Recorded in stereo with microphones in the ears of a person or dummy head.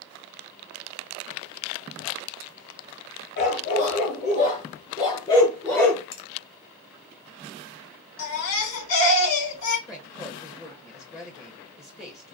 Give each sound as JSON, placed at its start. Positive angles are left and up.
{"t": 3.4, "sound": "a dog barking", "side_deg": 55, "distance_m": 1.6}
{"t": 6.1, "sound": "a finger snap", "side_deg": 85, "distance_m": 1.2}
{"t": 8.2, "sound": "a baby crying", "side_deg": 80, "distance_m": 2.5}
{"t": 9.9, "sound": "a woman speaking", "side_deg": 15, "distance_m": 1.0}